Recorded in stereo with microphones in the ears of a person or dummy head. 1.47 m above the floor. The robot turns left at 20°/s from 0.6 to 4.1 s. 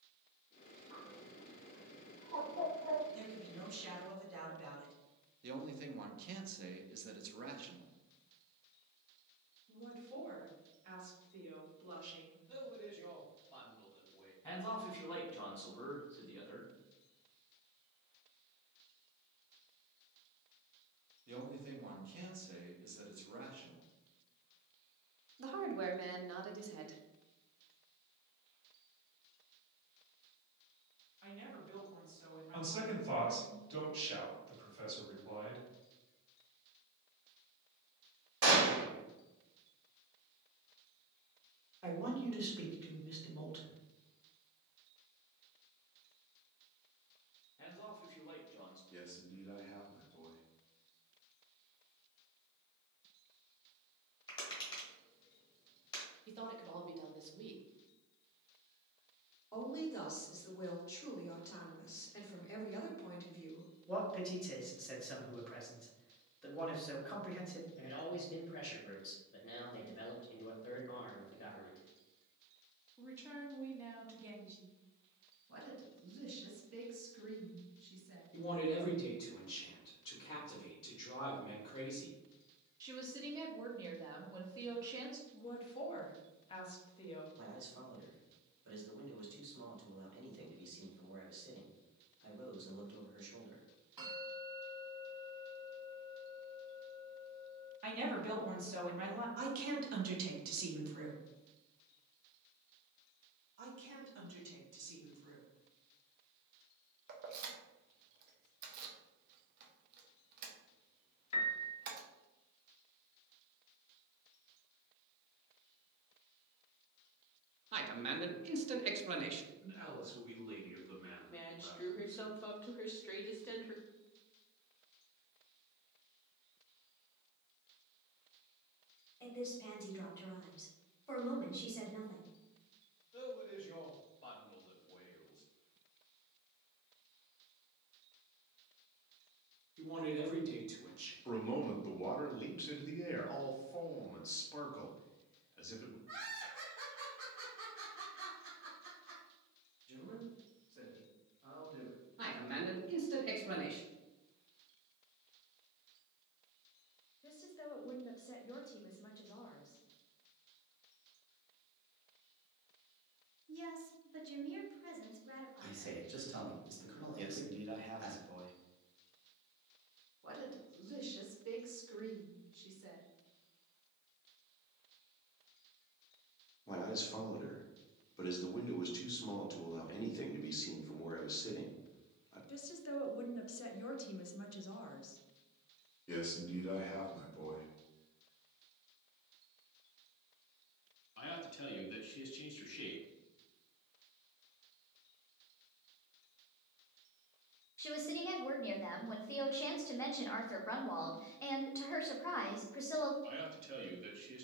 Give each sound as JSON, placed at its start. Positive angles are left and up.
{"t": 0.9, "sound": "a bird", "side_deg": -45, "distance_m": 0.9}
{"t": 3.1, "sound": "a man speaking", "side_deg": -75, "distance_m": 1.8}
{"t": 5.4, "sound": "a man speaking", "side_deg": -50, "distance_m": 0.6}
{"t": 9.7, "sound": "a woman speaking", "side_deg": -45, "distance_m": 1.5}
{"t": 12.5, "sound": "a man speaking", "side_deg": 0, "distance_m": 1.0}
{"t": 14.4, "sound": "a man speaking", "side_deg": 15, "distance_m": 0.9}
{"t": 21.3, "sound": "a man speaking", "side_deg": -45, "distance_m": 0.9}
{"t": 25.4, "sound": "a woman speaking", "side_deg": -70, "distance_m": 0.5}
{"t": 31.2, "sound": "a woman speaking", "side_deg": -50, "distance_m": 1.7}
{"t": 32.5, "sound": "a man speaking", "side_deg": -30, "distance_m": 1.9}
{"t": 38.4, "sound": "a gunshot", "side_deg": -75, "distance_m": 1.5}
{"t": 41.8, "sound": "a man speaking", "side_deg": -10, "distance_m": 1.3}
{"t": 47.6, "sound": "a man speaking", "side_deg": 20, "distance_m": 1.0}
{"t": 48.9, "sound": "a man speaking", "side_deg": 10, "distance_m": 0.7}
{"t": 54.3, "sound": "tapping", "side_deg": 25, "distance_m": 1.2}
{"t": 56.3, "sound": "a woman speaking", "side_deg": -35, "distance_m": 0.8}
{"t": 59.5, "sound": "a woman speaking", "side_deg": 20, "distance_m": 1.0}
{"t": 63.9, "sound": "a man speaking", "side_deg": 5, "distance_m": 1.2}
{"t": 67.8, "sound": "a man speaking", "side_deg": 45, "distance_m": 0.7}
{"t": 73.0, "sound": "a woman speaking", "side_deg": -10, "distance_m": 0.9}
{"t": 75.5, "sound": "a woman speaking", "side_deg": -80, "distance_m": 1.9}
{"t": 78.3, "sound": "a man speaking", "side_deg": 35, "distance_m": 0.8}
{"t": 82.8, "sound": "a woman speaking", "side_deg": -15, "distance_m": 0.9}
{"t": 85.3, "sound": "a woman speaking", "side_deg": 35, "distance_m": 0.6}
{"t": 87.3, "sound": "a man speaking", "side_deg": -70, "distance_m": 1.5}
{"t": 94.0, "sound": "a bell", "side_deg": -15, "distance_m": 1.6}
{"t": 97.8, "sound": "a woman speaking", "side_deg": -40, "distance_m": 1.4}
{"t": 99.4, "sound": "a woman speaking", "side_deg": -50, "distance_m": 0.9}
{"t": 103.6, "sound": "a woman speaking", "side_deg": -55, "distance_m": 1.1}
{"t": 107.1, "sound": "keys jangling", "side_deg": -50, "distance_m": 0.6}
{"t": 111.3, "sound": "a piano", "side_deg": 40, "distance_m": 0.6}
{"t": 117.7, "sound": "a man speaking", "side_deg": -35, "distance_m": 0.6}
{"t": 119.6, "sound": "a man speaking", "side_deg": -40, "distance_m": 1.8}
{"t": 121.3, "sound": "a woman speaking", "side_deg": 15, "distance_m": 0.6}
{"t": 129.2, "sound": "a woman speaking", "side_deg": 20, "distance_m": 1.3}
{"t": 133.1, "sound": "a man speaking", "side_deg": 25, "distance_m": 0.6}
{"t": 139.8, "sound": "a man speaking", "side_deg": -80, "distance_m": 1.2}
{"t": 141.2, "sound": "a man speaking", "side_deg": 20, "distance_m": 0.8}
{"t": 146.1, "sound": "laughter", "side_deg": -70, "distance_m": 0.9}
{"t": 149.9, "sound": "a man speaking", "side_deg": -30, "distance_m": 1.0}
{"t": 152.2, "sound": "a man speaking", "side_deg": -40, "distance_m": 1.1}
{"t": 157.2, "sound": "a woman speaking", "side_deg": 20, "distance_m": 0.5}
{"t": 163.5, "sound": "a woman speaking", "side_deg": -75, "distance_m": 0.9}
{"t": 165.6, "sound": "a man speaking", "side_deg": -70, "distance_m": 1.3}
{"t": 167.2, "sound": "a man speaking", "side_deg": -40, "distance_m": 0.7}
{"t": 170.2, "sound": "a woman speaking", "side_deg": -75, "distance_m": 1.0}
{"t": 176.7, "sound": "a man speaking", "side_deg": 20, "distance_m": 0.7}
{"t": 182.5, "sound": "a woman speaking", "side_deg": 75, "distance_m": 0.5}
{"t": 186.1, "sound": "a man speaking", "side_deg": 10, "distance_m": 1.1}
{"t": 191.2, "sound": "a man speaking", "side_deg": 75, "distance_m": 0.6}
{"t": 197.8, "sound": "a woman speaking", "side_deg": 20, "distance_m": 0.5}
{"t": 203.2, "sound": "a man speaking", "side_deg": -50, "distance_m": 1.1}